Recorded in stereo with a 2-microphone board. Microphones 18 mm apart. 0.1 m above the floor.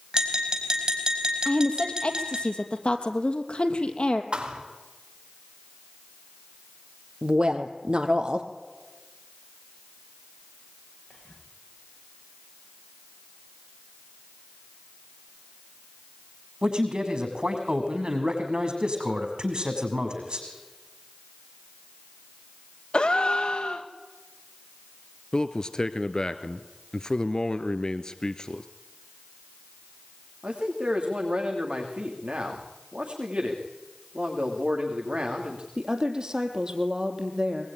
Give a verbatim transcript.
I am in such ecstasies at the thoughts of a little country air. Well, not all. What you get is a quite open and recognized discord of two sets of motives. Philip was taken aback and, and for the moment remained speechless. I think there is one right under my feet now. Watch me get it. Longbill bored into the ground and... The other disciples will all be there.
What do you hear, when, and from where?
0.1 s tapping: 45° right (ahead or behind), 5.5 m
1.4 s a woman speaking: 60° left (ahead or behind), 3 m
4.3 s a thud: 65° right (ahead or behind), 4 m
7.2 s a woman speaking: 60° right (ahead or behind), 2.5 m
11.1 s whispering: 65° left (ahead or behind), 9.5 m
16.6 s a man speaking: 50° right (ahead or behind), 6.5 m
22.9 s a gasp: 60° left (ahead or behind), 2.5 m
25.3 s a man speaking: 35° left (ahead or behind), 1.4 m
30.4 s a man speaking: 80° right, 7.5 m
35.8 s a woman speaking: 40° right (ahead or behind), 3.5 m